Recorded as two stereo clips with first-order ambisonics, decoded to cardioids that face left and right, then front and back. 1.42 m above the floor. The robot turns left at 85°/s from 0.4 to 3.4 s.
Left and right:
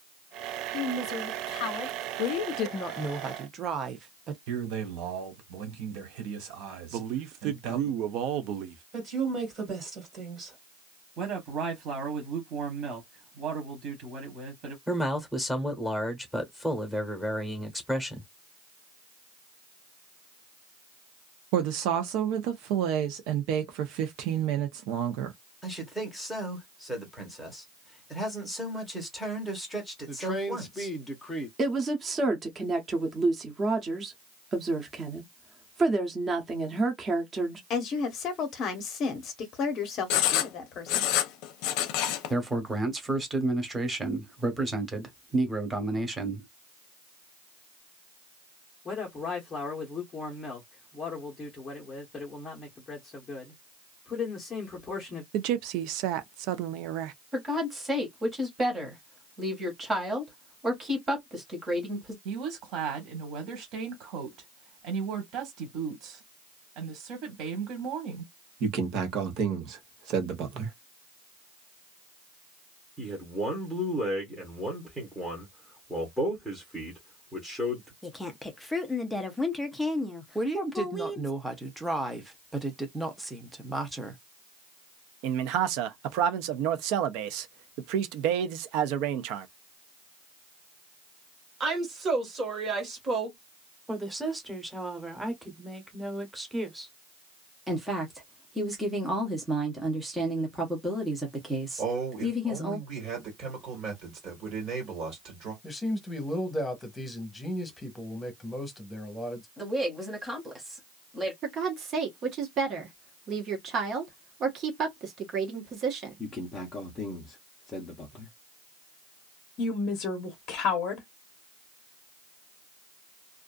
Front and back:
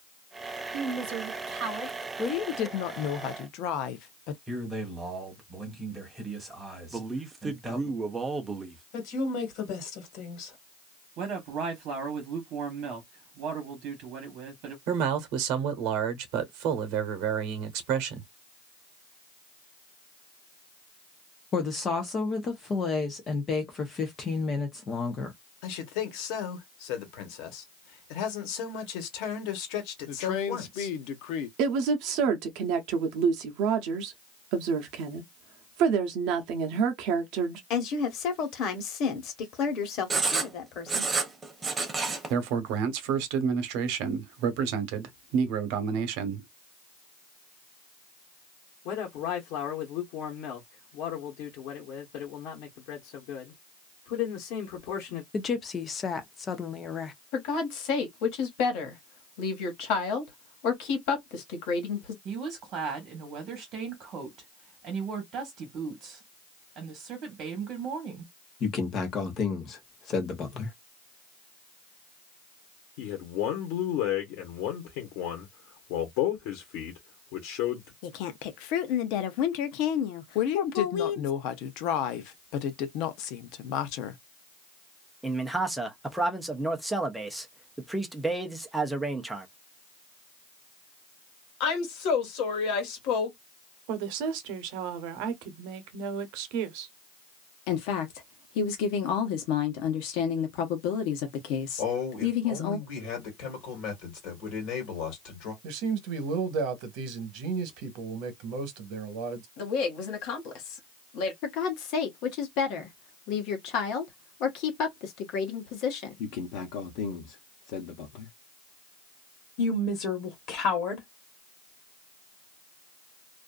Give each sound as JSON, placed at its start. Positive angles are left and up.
{"t": 0.7, "sound": "a woman speaking", "azimuth_deg": -160, "distance_m": 1.7}
{"t": 2.2, "sound": "a woman speaking", "azimuth_deg": 70, "distance_m": 0.7}
{"t": 4.5, "sound": "a man speaking", "azimuth_deg": -100, "distance_m": 1.5}
{"t": 6.9, "sound": "a man speaking", "azimuth_deg": -110, "distance_m": 0.6}
{"t": 8.9, "sound": "a woman speaking", "azimuth_deg": -25, "distance_m": 1.6}
{"t": 11.2, "sound": "a man speaking", "azimuth_deg": -145, "distance_m": 0.9}
{"t": 14.9, "sound": "a man speaking", "azimuth_deg": 180, "distance_m": 0.9}
{"t": 21.5, "sound": "a woman speaking", "azimuth_deg": -65, "distance_m": 0.6}
{"t": 25.6, "sound": "a man speaking", "azimuth_deg": 0, "distance_m": 1.1}
{"t": 30.1, "sound": "a man speaking", "azimuth_deg": 5, "distance_m": 0.9}
{"t": 31.6, "sound": "a woman speaking", "azimuth_deg": -160, "distance_m": 0.6}
{"t": 37.7, "sound": "a woman speaking", "azimuth_deg": 40, "distance_m": 1.0}
{"t": 40.1, "sound": "writing", "azimuth_deg": 105, "distance_m": 0.6}
{"t": 42.3, "sound": "a man speaking", "azimuth_deg": -170, "distance_m": 0.9}
{"t": 48.9, "sound": "a man speaking", "azimuth_deg": 20, "distance_m": 1.0}
{"t": 55.3, "sound": "a woman speaking", "azimuth_deg": -65, "distance_m": 0.6}
{"t": 57.3, "sound": "a woman speaking", "azimuth_deg": -15, "distance_m": 1.4}
{"t": 62.2, "sound": "a woman speaking", "azimuth_deg": -130, "distance_m": 1.0}
{"t": 68.6, "sound": "a man speaking", "azimuth_deg": -55, "distance_m": 1.1}
{"t": 73.0, "sound": "a man speaking", "azimuth_deg": 0, "distance_m": 1.1}
{"t": 78.0, "sound": "a woman speaking", "azimuth_deg": 5, "distance_m": 0.7}
{"t": 80.3, "sound": "a woman speaking", "azimuth_deg": -5, "distance_m": 0.7}
{"t": 85.2, "sound": "a man speaking", "azimuth_deg": -95, "distance_m": 0.6}
{"t": 91.6, "sound": "a woman speaking", "azimuth_deg": -20, "distance_m": 1.4}
{"t": 93.9, "sound": "a woman speaking", "azimuth_deg": -175, "distance_m": 0.8}
{"t": 97.7, "sound": "a woman speaking", "azimuth_deg": -5, "distance_m": 0.9}
{"t": 101.8, "sound": "a man speaking", "azimuth_deg": -35, "distance_m": 1.6}
{"t": 105.6, "sound": "a man speaking", "azimuth_deg": 170, "distance_m": 1.0}
{"t": 109.6, "sound": "a woman speaking", "azimuth_deg": -15, "distance_m": 1.4}
{"t": 111.4, "sound": "a woman speaking", "azimuth_deg": -30, "distance_m": 1.2}
{"t": 116.2, "sound": "a man speaking", "azimuth_deg": 15, "distance_m": 0.8}
{"t": 119.6, "sound": "a woman speaking", "azimuth_deg": 40, "distance_m": 0.9}